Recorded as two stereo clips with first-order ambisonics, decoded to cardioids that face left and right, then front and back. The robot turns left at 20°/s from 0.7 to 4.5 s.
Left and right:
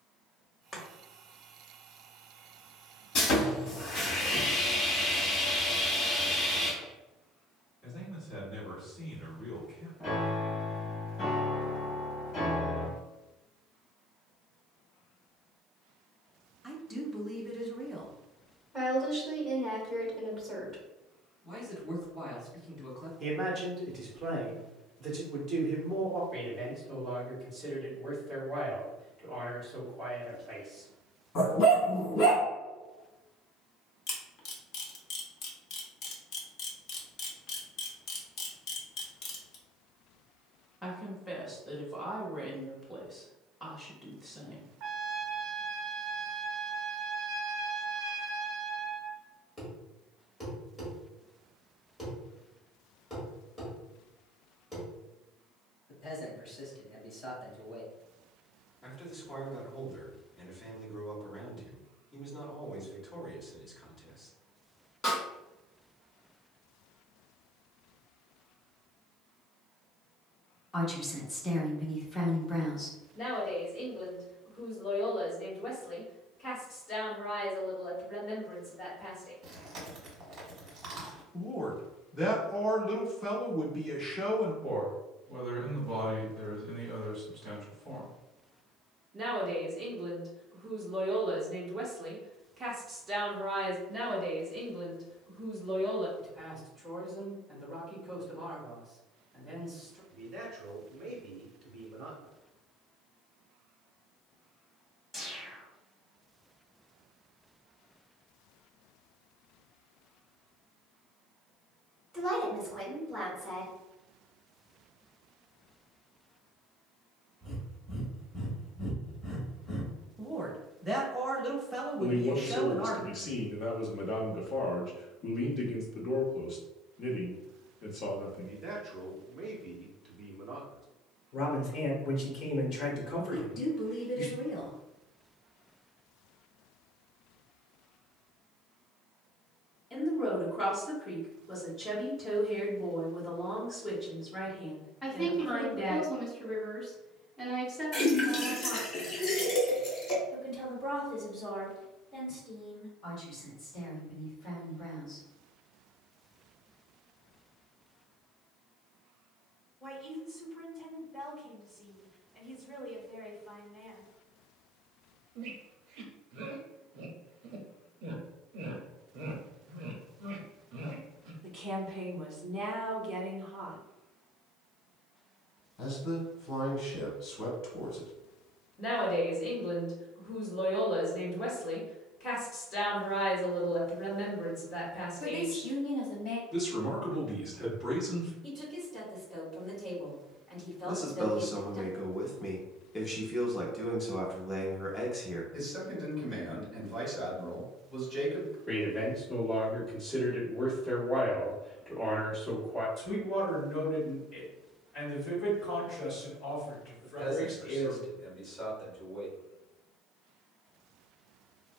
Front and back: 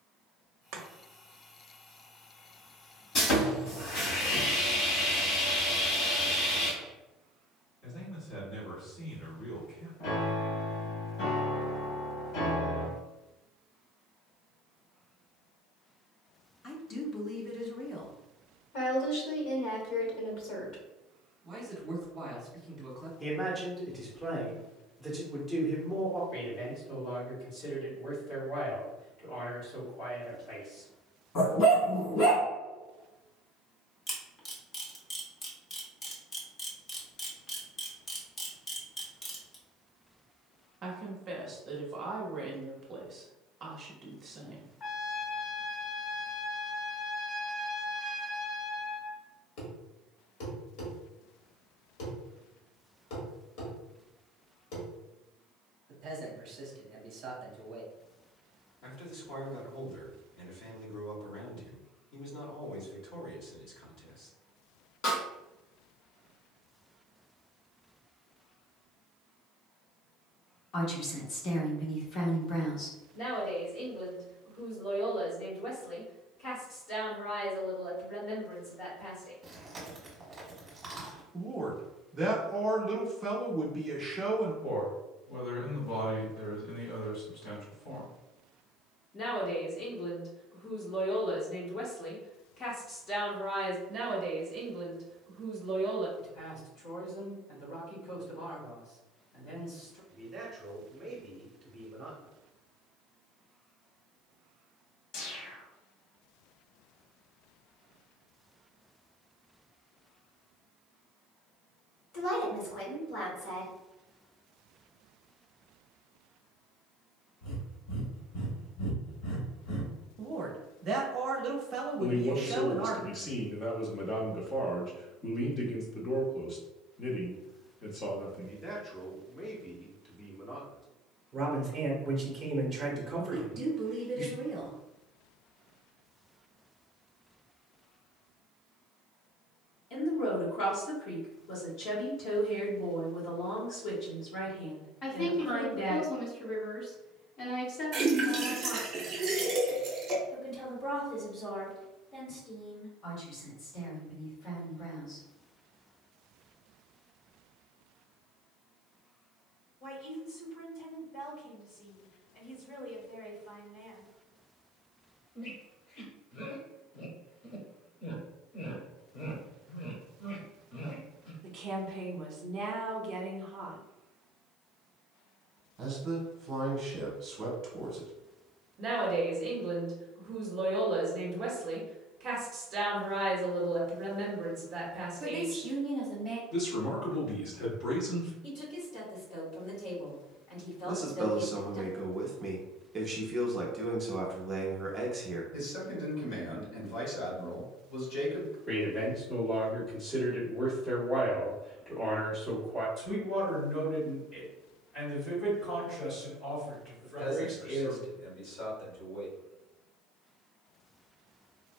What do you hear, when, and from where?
0.7 s chopping: 165° left, 0.7 m; by 0.8 s 160° left, 0.7 m
3.1 s sawing: 55° left, 1.6 m; by 6.7 s 25° left, 1.6 m
7.8 s a man speaking: 35° left, 1.5 m
10.0 s a piano: 20° left, 1.2 m
16.6 s a woman speaking: straight ahead, 0.7 m
18.7 s a woman speaking: straight ahead, 1.3 m
21.4 s a man speaking: 130° left, 1.6 m
23.2 s a man speaking: 90° right, 0.8 m
26.3 s a man speaking: 5° right, 1.9 m
31.4 s a dog barking: 40° left, 1.7 m
34.1 s a camera shutter: 65° left, 0.7 m
40.8 s a woman speaking: 170° left, 0.8 m
44.8 s a trumpet: 60° right, 0.8 m
49.6 s a thud: 10° left, 1.2 m
55.9 s a man speaking: 145° left, 1.0 m
58.8 s a man speaking: 20° left, 1.5 m
65.0 s a snare drum: 25° left, 1.5 m
70.7 s a woman speaking: 10° left, 0.9 m
73.1 s a woman speaking: 25° left, 1.9 m
79.4 s chewing: 110° right, 1.3 m
81.3 s a man speaking: 115° left, 0.8 m
84.6 s a man speaking: 15° right, 1.5 m
89.1 s a woman speaking: 30° right, 0.8 m
93.9 s a woman speaking: 160° right, 0.7 m
96.2 s a man speaking: 5° right, 1.8 m
100.1 s a man speaking: 125° right, 0.9 m
105.1 s a whoosh: 15° left, 0.7 m
112.1 s a woman speaking: 10° right, 1.4 m
117.4 s breathing: 5° left, 1.0 m
120.2 s a man speaking: straight behind, 0.7 m
122.0 s a man speaking: 50° left, 0.8 m
128.4 s a man speaking: 65° right, 0.7 m
131.3 s a man speaking: 115° left, 1.0 m
133.3 s a woman speaking: 125° left, 0.7 m
139.9 s a woman speaking: 25° left, 1.5 m
145.0 s a woman speaking: 10° left, 1.0 m
147.9 s a splash: 135° left, 1.1 m
150.3 s a woman speaking: 40° left, 1.5 m
153.0 s a woman speaking: 40° left, 1.7 m
159.8 s a woman speaking: straight ahead, 1.6 m
165.3 s a squeak: 60° right, 0.7 m
171.4 s a woman speaking: 140° right, 0.9 m
175.8 s a man speaking: 130° left, 1.2 m
178.8 s a woman speaking: 140° left, 1.3 m
185.2 s a woman speaking: 95° left, 1.1 m
186.5 s a man speaking: 20° left, 1.3 m
188.4 s a woman speaking: 5° right, 1.7 m
190.9 s a man speaking: 150° left, 0.6 m
195.5 s a man speaking: 15° right, 1.4 m
198.7 s a man speaking: 40° left, 1.3 m
203.0 s a man speaking: 55° left, 1.5 m
207.0 s a man speaking: 10° left, 1.7 m